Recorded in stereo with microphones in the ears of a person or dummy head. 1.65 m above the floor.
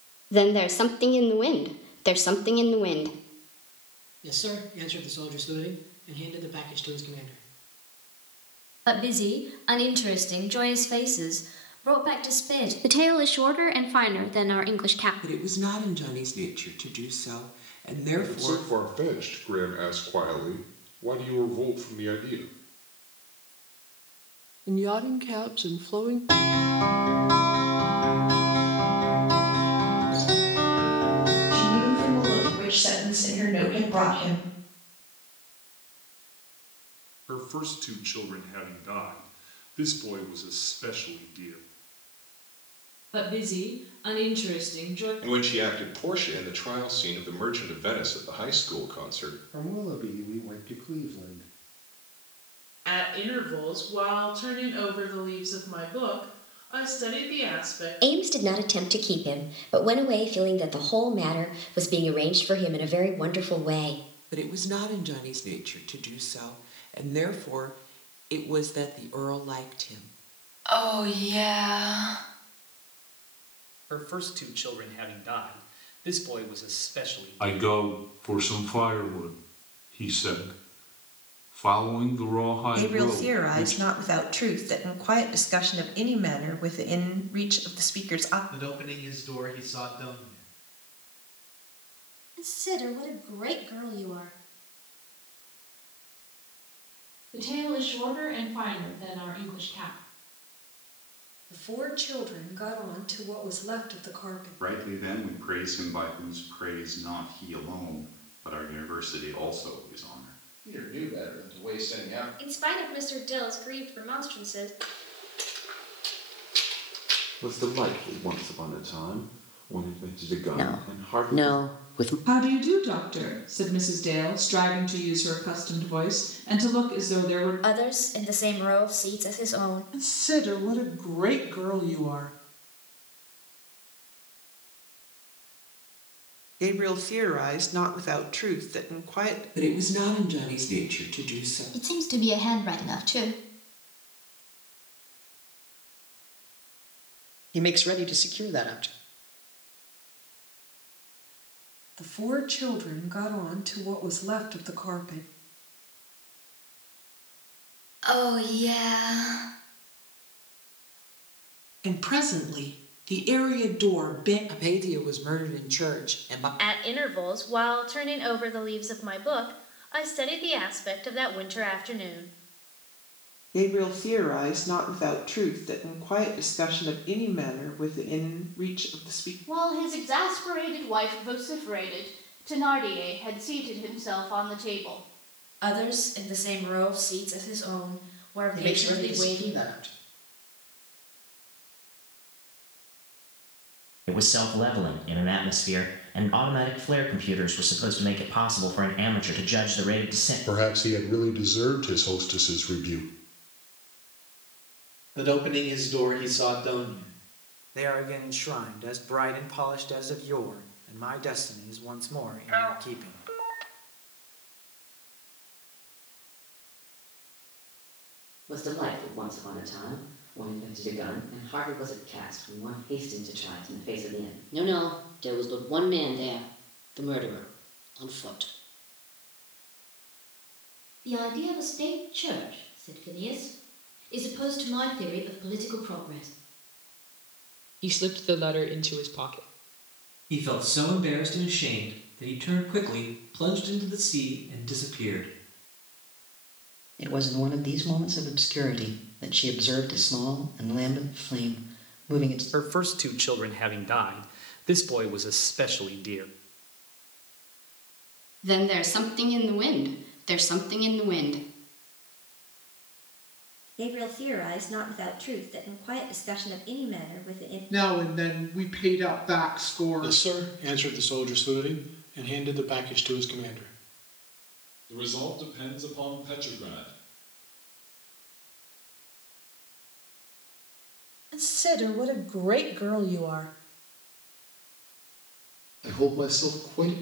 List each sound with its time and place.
0.3 s a woman speaking: 35° left (ahead or behind), 0.5 m
4.2 s a man speaking: 65° right (ahead or behind), 4 m
8.9 s a woman speaking: 70° right (ahead or behind), 1.4 m
12.8 s a woman speaking: 55° right (ahead or behind), 0.6 m
15.2 s a woman speaking: 65° right (ahead or behind), 2 m
18.2 s a man speaking: 60° right (ahead or behind), 1.3 m
24.7 s a woman speaking: 25° right (ahead or behind), 0.6 m
26.3 s a guitar: 15° right (ahead or behind), 2 m
31.5 s a woman speaking: 15° right (ahead or behind), 7 m
37.3 s a man speaking: 85° right, 3 m
43.1 s a woman speaking: 65° right (ahead or behind), 3.5 m
45.2 s a man speaking: 35° right (ahead or behind), 2.5 m
49.5 s a man speaking: 50° right (ahead or behind), 1.8 m
52.9 s a woman speaking: 60° right (ahead or behind), 4 m
58.0 s a woman speaking: 30° right (ahead or behind), 0.9 m
64.3 s a woman speaking: 80° right, 1.1 m
70.7 s a woman speaking: 10° right (ahead or behind), 3 m
73.9 s a man speaking: 75° right (ahead or behind), 2 m
77.4 s a man speaking: 5° left (ahead or behind), 2.5 m
82.8 s a woman speaking: 65° right (ahead or behind), 1.6 m
88.5 s a man speaking: 10° left (ahead or behind), 4 m
92.4 s a woman speaking: 85° right, 1.9 m
97.3 s a woman speaking: 15° right (ahead or behind), 6.5 m
101.5 s a woman speaking: 55° right (ahead or behind), 6.5 m
104.6 s a man speaking: 20° right (ahead or behind), 3.5 m
110.7 s a man speaking: 35° right (ahead or behind), 5.5 m
112.4 s a woman speaking: 50° right (ahead or behind), 4.5 m
114.8 s footsteps: 35° right (ahead or behind), 2.5 m; by 118.4 s 60° right (ahead or behind), 4 m
117.4 s a man speaking: 25° right (ahead or behind), 1.4 m
120.5 s a woman speaking: 35° left (ahead or behind), 0.6 m
122.3 s a woman speaking: 45° right (ahead or behind), 2 m
127.6 s a woman speaking: 60° left (ahead or behind), 0.9 m
129.9 s a woman speaking: 5° right (ahead or behind), 2 m
136.6 s a woman speaking: 60° right (ahead or behind), 1.1 m
139.6 s a woman speaking: 60° right (ahead or behind), 6 m
141.7 s a woman speaking: 25° left (ahead or behind), 1.4 m
147.5 s a man speaking: 40° right (ahead or behind), 0.8 m
152.0 s a woman speaking: 40° right (ahead or behind), 1.8 m
158.0 s a woman speaking: 75° right (ahead or behind), 3.5 m
161.8 s a woman speaking: 60° right (ahead or behind), 2.5 m
164.5 s a woman speaking: 65° right (ahead or behind), 1.4 m
166.6 s a woman speaking: centre (ahead or behind), 1.3 m
173.5 s a woman speaking: 25° left (ahead or behind), 0.8 m
179.5 s a woman speaking: 10° right (ahead or behind), 3 m
185.6 s a woman speaking: 70° right (ahead or behind), 5.5 m
188.5 s a man speaking: 45° right (ahead or behind), 6.5 m
194.1 s a man speaking: 65° right (ahead or behind), 1.0 m
200.5 s a man speaking: 25° left (ahead or behind), 0.9 m
205.2 s a man speaking: 45° right (ahead or behind), 6 m
207.8 s a man speaking: 55° right (ahead or behind), 1.3 m
212.5 s a man speaking: 55° right (ahead or behind), 1.3 m
218.5 s a man speaking: 35° right (ahead or behind), 5.5 m
224.5 s a woman speaking: 35° right (ahead or behind), 3.5 m
231.1 s a woman speaking: 65° right (ahead or behind), 3.5 m
237.8 s a woman speaking: 45° right (ahead or behind), 0.6 m
240.3 s a man speaking: 75° right (ahead or behind), 3 m
247.0 s a man speaking: 5° right (ahead or behind), 1.2 m
252.5 s a man speaking: 55° right (ahead or behind), 0.9 m
258.4 s a woman speaking: 75° right (ahead or behind), 2.5 m
263.8 s a woman speaking: 30° right (ahead or behind), 2.5 m
267.7 s a woman speaking: centre (ahead or behind), 4 m
270.0 s a man speaking: 35° right (ahead or behind), 1.9 m
274.9 s a man speaking: 35° right (ahead or behind), 7 m
281.3 s a woman speaking: 30° right (ahead or behind), 1.0 m
285.8 s a man speaking: 30° right (ahead or behind), 5.5 m